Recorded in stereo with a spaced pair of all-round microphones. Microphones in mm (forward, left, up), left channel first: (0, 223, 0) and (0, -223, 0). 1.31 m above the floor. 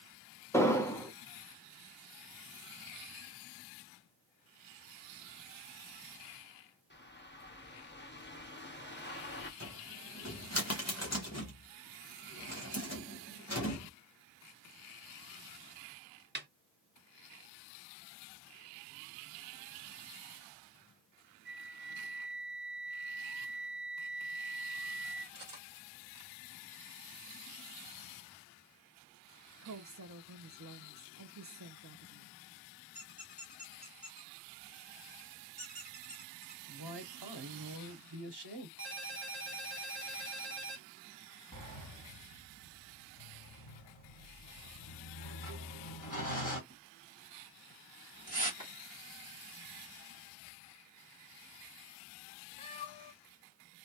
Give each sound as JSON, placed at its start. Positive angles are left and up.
{"t": 0.5, "sound": "an explosion", "side_deg": 5, "distance_m": 0.8}
{"t": 6.9, "sound": "a bird", "side_deg": 25, "distance_m": 0.8}
{"t": 9.6, "sound": "a cupboard door", "side_deg": 35, "distance_m": 1.1}
{"t": 16.4, "sound": "a snare drum", "side_deg": -25, "distance_m": 0.7}
{"t": 21.4, "sound": "a flute", "side_deg": -50, "distance_m": 0.9}
{"t": 25.4, "sound": "cutlery clinking", "side_deg": -60, "distance_m": 1.0}
{"t": 29.6, "sound": "a woman speaking", "side_deg": -40, "distance_m": 0.6}
{"t": 33.0, "sound": "a squeak", "side_deg": -55, "distance_m": 1.9}
{"t": 36.7, "sound": "a woman speaking", "side_deg": -60, "distance_m": 0.9}
{"t": 38.8, "sound": "a ringtone", "side_deg": -30, "distance_m": 1.0}
{"t": 41.5, "sound": "a sliding door", "side_deg": 20, "distance_m": 2.0}
{"t": 46.7, "sound": "a splash", "side_deg": 15, "distance_m": 1.9}
{"t": 48.6, "sound": "a clap", "side_deg": 20, "distance_m": 2.0}
{"t": 52.6, "sound": "a cat meowing", "side_deg": 10, "distance_m": 1.7}